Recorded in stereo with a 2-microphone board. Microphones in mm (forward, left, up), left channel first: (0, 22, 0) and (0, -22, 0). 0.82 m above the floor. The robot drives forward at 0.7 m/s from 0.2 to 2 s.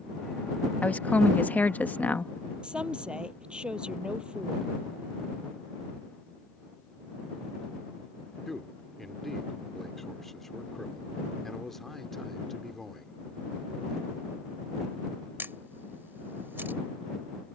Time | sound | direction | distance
0.8 | a woman speaking | 40° left (ahead or behind) | ?
2.6 | a woman speaking | 25° right (ahead or behind) | ?
8.5 | a man speaking | 5° left (ahead or behind) | ?
15.4 | a camera shutter | 65° right (ahead or behind) | ?